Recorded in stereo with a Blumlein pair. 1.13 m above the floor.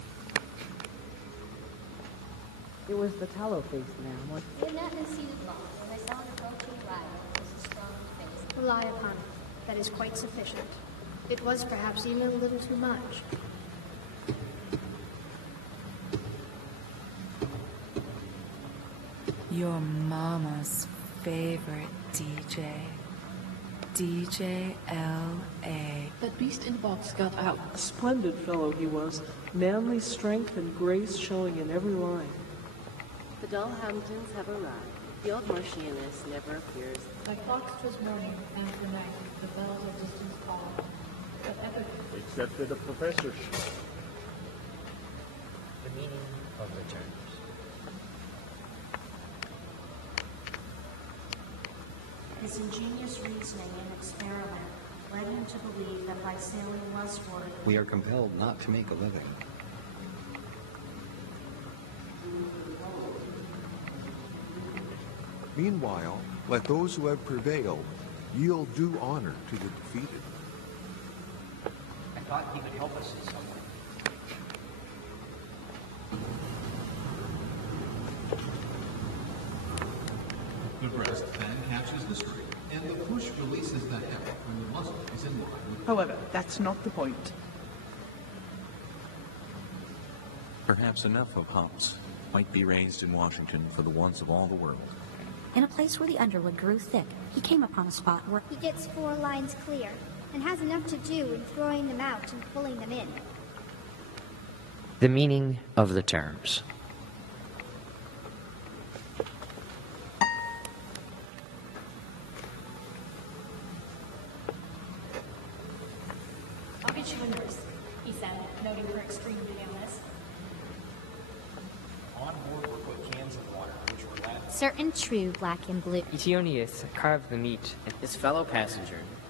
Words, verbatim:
It was the tallow-faced man, wasn't it? He had not been seated long when I saw an approaching rival with a strong face. Rely upon it. That is quite sufficient. It was perhaps even a little too much. Your mama's favorite D J. D J L A. That beast in the box got out. A splendid fellow he was. Manly strength and grace showing in every line. The Dalhamptons have arrived. Field Marchioness never appears. Like clocks twas morning, and for night, the bells of distance call. But epic... Except for the professors. The meaning of the terms. His ingenious reasoning and experiment led him to believe that by sailing westward... We are compelled not to make a living. Meanwhile, let those who have prevailed yield due honor to the defeated. I thought he would help us in some way. The breast then catches the string, and the push releases the head when the muscle is in line with... However, that's not the point. Perhaps enough of hops might be raised in Washington for the wants of all the world. In a place where the underwood grew thick, he came upon a spot where... He gets four lines clear, and has enough to do in throwing them out and pulling them in. The meaning of the terms. I'll get you a nurse, he said, noting her extreme paleness. On board were put cans of water, which were left. Certain true black and blue. Eteonius carved the meat, and his fellow passenger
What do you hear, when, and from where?
2.9 s a man speaking: 20° left, 1.2 m
4.5 s a woman speaking: 40° right, 8 m
8.6 s a woman speaking: 60° left, 2.5 m
13.3 s a thud: 30° right, 5 m
19.5 s a woman speaking: 15° right, 0.9 m
26.2 s a woman speaking: 50° right, 2.5 m
27.7 s a woman speaking: 5° right, 2.5 m
33.4 s a woman speaking: 10° left, 3.5 m
37.3 s a woman speaking: 70° right, 4 m
42.1 s a man speaking: 5° left, 1.3 m
43.5 s a gunshot: 25° left, 3.5 m
45.8 s a man speaking: 25° right, 5.5 m
52.4 s a woman speaking: 50° right, 9.5 m
57.6 s a man speaking: 65° right, 0.9 m
62.2 s a man speaking: 70° right, 9.5 m
65.5 s a man speaking: 45° left, 0.7 m
72.2 s a man speaking: 55° right, 8 m
76.1 s hammering: 60° right, 8.5 m
80.8 s a man speaking: 60° right, 8 m
85.9 s a woman speaking: 15° left, 2.5 m
90.7 s a man speaking: 70° left, 0.6 m
95.5 s a woman speaking: 65° right, 0.6 m
98.5 s a woman speaking: 30° left, 2.5 m
105.0 s a man speaking: 5° right, 0.5 m
110.2 s a guitar: 45° left, 1.1 m
116.8 s a woman speaking: 50° right, 8 m
122.1 s a man speaking: 50° right, 7 m
124.5 s a woman speaking: 10° left, 0.6 m
126.1 s a man speaking: 45° left, 0.5 m
128.0 s a man speaking: 30° left, 2 m